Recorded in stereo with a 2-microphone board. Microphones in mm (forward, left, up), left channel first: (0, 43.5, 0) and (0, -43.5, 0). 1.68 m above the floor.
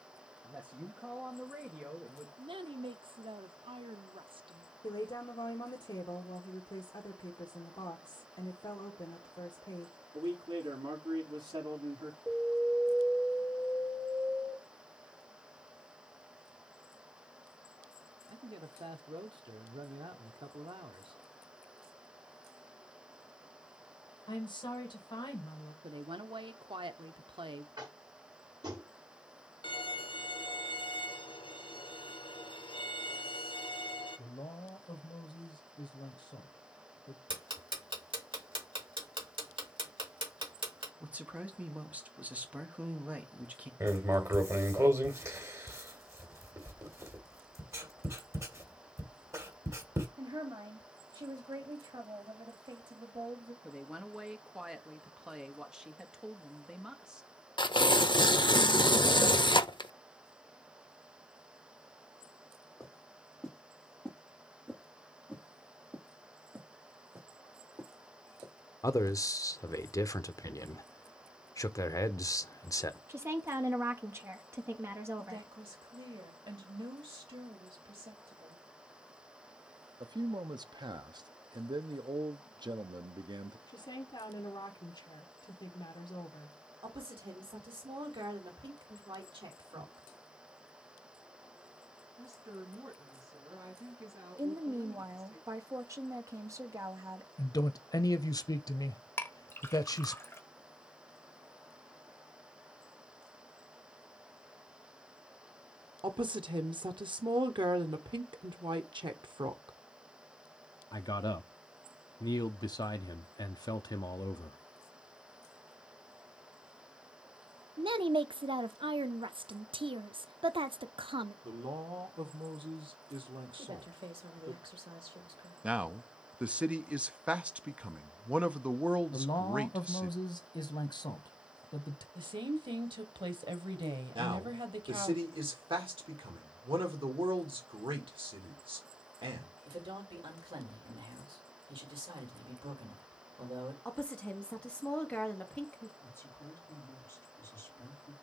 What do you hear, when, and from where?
0.4 s a man speaking: 15° right (ahead or behind), 1.4 m
2.4 s a woman speaking: 80° right, 0.8 m
4.8 s a woman speaking: 55° left (ahead or behind), 1.5 m
10.1 s a man speaking: 65° right (ahead or behind), 3.5 m
12.3 s an alarm: 15° right (ahead or behind), 2.5 m
18.3 s a man speaking: 75° right (ahead or behind), 0.8 m
24.3 s a woman speaking: 65° left (ahead or behind), 1.3 m
25.8 s a woman speaking: 75° right (ahead or behind), 0.7 m
27.8 s tapping: 55° right (ahead or behind), 2.5 m
29.6 s a violin: 80° left, 0.8 m
34.2 s a man speaking: 80° left, 1.1 m
37.3 s ticking: 85° right, 3.5 m
41.0 s a man speaking: 15° right (ahead or behind), 1.5 m
43.8 s writing: 35° right (ahead or behind), 1.6 m
50.2 s a woman speaking: 60° right (ahead or behind), 4 m
53.6 s a woman speaking: 10° right (ahead or behind), 1.2 m
57.6 s tearing paper: 65° left (ahead or behind), 0.5 m
62.8 s footsteps: 20° left (ahead or behind), 3 m; by 69.8 s 50° right (ahead or behind), 4 m
68.8 s a man speaking: 40° left (ahead or behind), 0.7 m
73.1 s a woman speaking: 30° right (ahead or behind), 1.4 m
75.2 s a woman speaking: 85° right, 3 m
80.0 s a man speaking: 55° right (ahead or behind), 0.8 m
83.7 s a woman speaking: 60° left (ahead or behind), 1.3 m
86.8 s a woman speaking: 75° right (ahead or behind), 3.5 m
92.2 s a woman speaking: 50° right (ahead or behind), 2.5 m
94.4 s a woman speaking: 35° right (ahead or behind), 1.1 m
97.4 s a man speaking: 45° left (ahead or behind), 0.5 m
99.2 s a clink: 30° left (ahead or behind), 1.1 m
106.0 s a woman speaking: 70° right (ahead or behind), 0.8 m
110.9 s a man speaking: 55° left (ahead or behind), 0.6 m
117.8 s a woman speaking: 80° right, 0.6 m
121.4 s a man speaking: 80° right, 1.7 m
123.5 s a woman speaking: 90° right, 2 m
125.6 s a man speaking: 15° right (ahead or behind), 0.6 m
129.1 s a man speaking: 60° left (ahead or behind), 1.1 m
132.2 s a woman speaking: 65° right (ahead or behind), 1.3 m
134.2 s a man speaking: 80° right, 2.5 m
139.7 s a man speaking: 85° right, 3.5 m
143.8 s a woman speaking: 15° left (ahead or behind), 1.9 m
146.0 s a man speaking: 25° left (ahead or behind), 3 m